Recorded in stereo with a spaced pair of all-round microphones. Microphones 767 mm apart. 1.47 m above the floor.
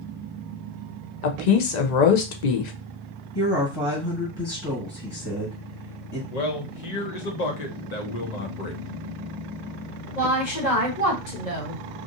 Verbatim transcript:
A piece of roast beef. Here are five hundred pistoles, he said. It... Well, here is a bucket that will not break. Why should I want to know?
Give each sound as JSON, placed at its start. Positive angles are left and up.
{"t": 1.2, "sound": "a woman speaking", "side_deg": 65, "distance_m": 0.7}
{"t": 3.4, "sound": "a woman speaking", "side_deg": 30, "distance_m": 1.4}
{"t": 6.3, "sound": "a man speaking", "side_deg": 60, "distance_m": 0.9}
{"t": 10.2, "sound": "a woman speaking", "side_deg": 60, "distance_m": 1.3}